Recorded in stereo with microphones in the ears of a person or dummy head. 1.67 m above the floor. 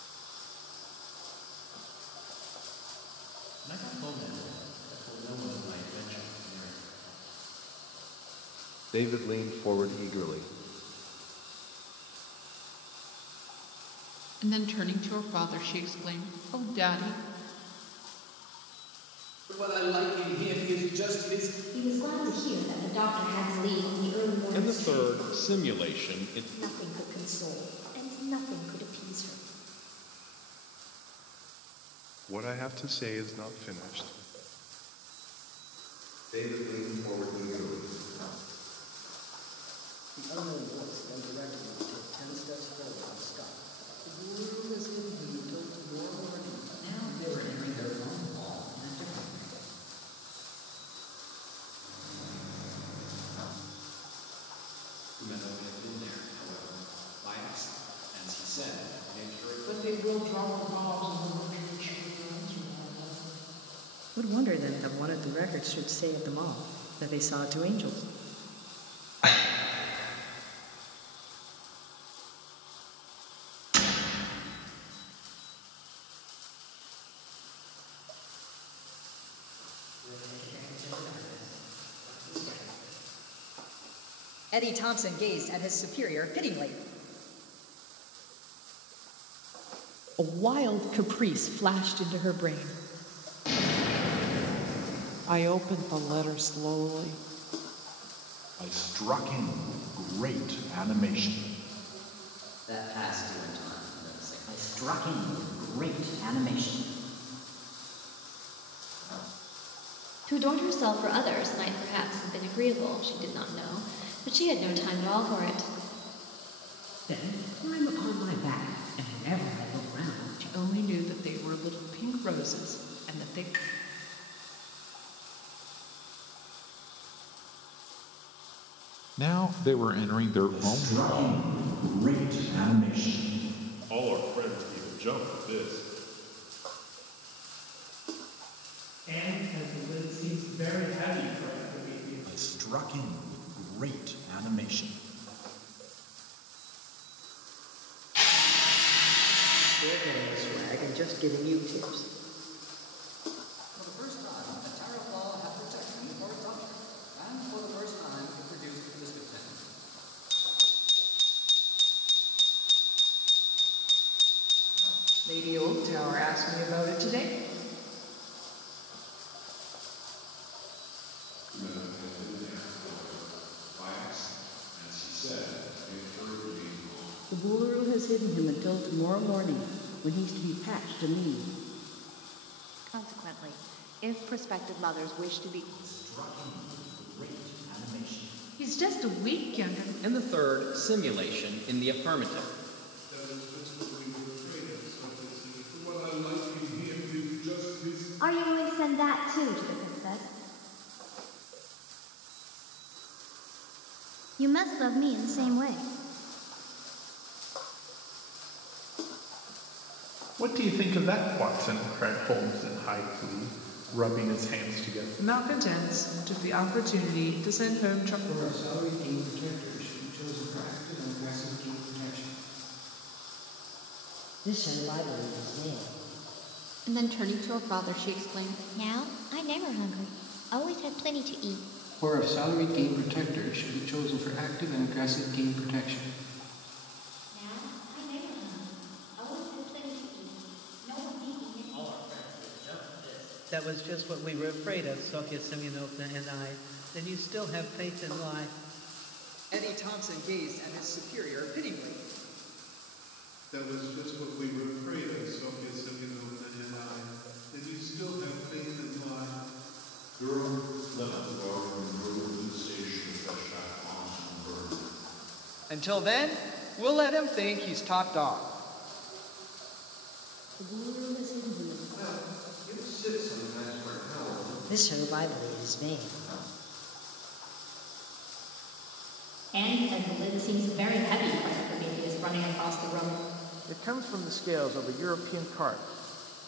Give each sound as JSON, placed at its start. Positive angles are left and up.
{"t": 3.6, "sound": "a man speaking", "side_deg": 35, "distance_m": 2.5}
{"t": 8.9, "sound": "a man speaking", "side_deg": 30, "distance_m": 0.7}
{"t": 14.4, "sound": "a woman speaking", "side_deg": 55, "distance_m": 1.0}
{"t": 19.5, "sound": "a man speaking", "side_deg": -30, "distance_m": 4.5}
{"t": 21.7, "sound": "a woman speaking", "side_deg": 35, "distance_m": 2.5}
{"t": 24.5, "sound": "a man speaking", "side_deg": 55, "distance_m": 0.6}
{"t": 26.5, "sound": "a woman speaking", "side_deg": 40, "distance_m": 1.4}
{"t": 32.3, "sound": "a man speaking", "side_deg": 0, "distance_m": 0.6}
{"t": 36.3, "sound": "a man speaking", "side_deg": 80, "distance_m": 5.0}
{"t": 40.2, "sound": "a man speaking", "side_deg": 70, "distance_m": 2.5}
{"t": 44.0, "sound": "a woman speaking", "side_deg": -50, "distance_m": 2.5}
{"t": 46.8, "sound": "a man speaking", "side_deg": 35, "distance_m": 4.0}
{"t": 51.8, "sound": "a microwave", "side_deg": 55, "distance_m": 3.0}
{"t": 55.2, "sound": "a man speaking", "side_deg": 55, "distance_m": 3.5}
{"t": 59.7, "sound": "a woman speaking", "side_deg": 40, "distance_m": 4.0}
{"t": 64.2, "sound": "a man speaking", "side_deg": -75, "distance_m": 0.8}
{"t": 69.2, "sound": "breathing", "side_deg": 60, "distance_m": 1.5}
{"t": 73.7, "sound": "a door slam", "side_deg": -60, "distance_m": 2.5}
{"t": 80.0, "sound": "a man speaking", "side_deg": -20, "distance_m": 7.0}
{"t": 84.5, "sound": "a woman speaking", "side_deg": 65, "distance_m": 0.9}
{"t": 90.2, "sound": "a woman speaking", "side_deg": -40, "distance_m": 0.6}
{"t": 93.5, "sound": "an explosion", "side_deg": 50, "distance_m": 3.0}
{"t": 95.3, "sound": "a woman speaking", "side_deg": -35, "distance_m": 0.5}
{"t": 98.6, "sound": "a man speaking", "side_deg": -5, "distance_m": 1.6}
{"t": 102.7, "sound": "a man speaking", "side_deg": 70, "distance_m": 4.0}
{"t": 104.5, "sound": "a man speaking", "side_deg": -10, "distance_m": 2.0}
{"t": 110.3, "sound": "a woman speaking", "side_deg": 40, "distance_m": 1.7}
{"t": 117.1, "sound": "a woman speaking", "side_deg": 75, "distance_m": 1.2}
{"t": 120.4, "sound": "a woman speaking", "side_deg": 65, "distance_m": 1.4}
{"t": 123.5, "sound": "tapping", "side_deg": 85, "distance_m": 2.5}
{"t": 129.2, "sound": "a man speaking", "side_deg": 25, "distance_m": 0.5}
{"t": 130.5, "sound": "a man speaking", "side_deg": -65, "distance_m": 3.0}
{"t": 133.9, "sound": "a man speaking", "side_deg": -35, "distance_m": 1.5}
{"t": 139.1, "sound": "a woman speaking", "side_deg": 70, "distance_m": 6.5}
{"t": 142.2, "sound": "a man speaking", "side_deg": -80, "distance_m": 1.2}
{"t": 148.2, "sound": "a drill", "side_deg": 50, "distance_m": 5.5}
{"t": 149.8, "sound": "a man speaking", "side_deg": -65, "distance_m": 1.0}
{"t": 153.8, "sound": "a man speaking", "side_deg": 75, "distance_m": 3.0}
{"t": 160.3, "sound": "a bicycle bell", "side_deg": 50, "distance_m": 2.5}
{"t": 165.2, "sound": "a woman speaking", "side_deg": -10, "distance_m": 2.5}
{"t": 171.5, "sound": "a man speaking", "side_deg": 85, "distance_m": 6.5}
{"t": 177.3, "sound": "a woman speaking", "side_deg": 65, "distance_m": 0.8}
{"t": 182.9, "sound": "a woman speaking", "side_deg": -50, "distance_m": 0.7}
{"t": 185.7, "sound": "a man speaking", "side_deg": -40, "distance_m": 4.5}
{"t": 188.6, "sound": "a woman speaking", "side_deg": 65, "distance_m": 1.3}
{"t": 190.0, "sound": "a man speaking", "side_deg": -50, "distance_m": 0.7}
{"t": 193.1, "sound": "a man speaking", "side_deg": 35, "distance_m": 5.5}
{"t": 195.7, "sound": "a man speaking", "side_deg": -55, "distance_m": 2.5}
{"t": 198.2, "sound": "a woman speaking", "side_deg": 65, "distance_m": 0.9}
{"t": 204.4, "sound": "a woman speaking", "side_deg": -70, "distance_m": 0.6}
{"t": 210.4, "sound": "a man speaking", "side_deg": -10, "distance_m": 1.1}
{"t": 215.2, "sound": "a woman speaking", "side_deg": 65, "distance_m": 1.4}
{"t": 218.3, "sound": "a man speaking", "side_deg": 45, "distance_m": 5.5}
{"t": 224.4, "sound": "a man speaking", "side_deg": 40, "distance_m": 1.3}
{"t": 226.9, "sound": "a woman speaking", "side_deg": -20, "distance_m": 0.9}
{"t": 228.8, "sound": "a woman speaking", "side_deg": 35, "distance_m": 0.6}
{"t": 232.0, "sound": "a man speaking", "side_deg": 25, "distance_m": 2.5}
{"t": 237.3, "sound": "a woman speaking", "side_deg": 55, "distance_m": 5.0}
{"t": 241.7, "sound": "a man speaking", "side_deg": 60, "distance_m": 6.0}
{"t": 243.5, "sound": "a man speaking", "side_deg": -10, "distance_m": 1.0}
{"t": 249.5, "sound": "a woman speaking", "side_deg": -60, "distance_m": 1.2}
{"t": 253.5, "sound": "a man speaking", "side_deg": 65, "distance_m": 3.0}
{"t": 260.2, "sound": "a man speaking", "side_deg": 75, "distance_m": 5.0}
{"t": 265.7, "sound": "a woman speaking", "side_deg": 5, "distance_m": 0.8}
{"t": 270.6, "sound": "a woman speaking", "side_deg": -25, "distance_m": 1.3}
{"t": 271.9, "sound": "a man speaking", "side_deg": 50, "distance_m": 6.0}
{"t": 274.7, "sound": "a man speaking", "side_deg": 85, "distance_m": 1.3}
{"t": 279.5, "sound": "a woman speaking", "side_deg": -25, "distance_m": 4.0}
{"t": 283.7, "sound": "a man speaking", "side_deg": -25, "distance_m": 0.7}